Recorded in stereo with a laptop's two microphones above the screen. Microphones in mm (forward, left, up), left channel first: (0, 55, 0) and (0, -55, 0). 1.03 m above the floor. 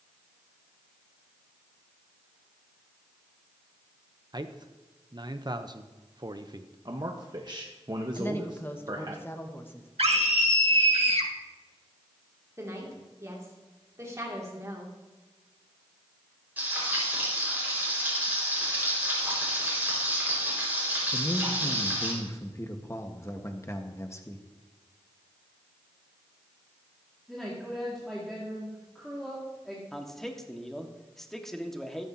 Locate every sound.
4.3 s a man speaking: 40° right (ahead or behind), 0.8 m
6.8 s a man speaking: 45° right (ahead or behind), 1.1 m
8.2 s a woman speaking: 20° left (ahead or behind), 1.0 m
10.0 s a scream: 70° right (ahead or behind), 2.0 m
12.6 s a woman speaking: 30° right (ahead or behind), 2.5 m
16.6 s frying: 15° right (ahead or behind), 5 m
21.1 s a man speaking: 25° left (ahead or behind), 1.4 m
27.3 s a woman speaking: centre (ahead or behind), 2.5 m
29.9 s a man speaking: 5° left (ahead or behind), 1.8 m